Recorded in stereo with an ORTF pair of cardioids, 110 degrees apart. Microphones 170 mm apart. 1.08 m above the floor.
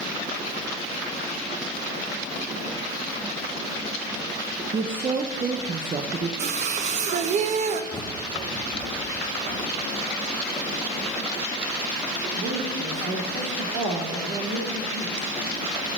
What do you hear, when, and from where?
4.7 s a woman speaking: 30° right, 0.5 m
6.4 s singing: 45° right, 0.6 m
7.9 s a bird: 20° left, 0.9 m
12.3 s a woman speaking: 45° right, 1.8 m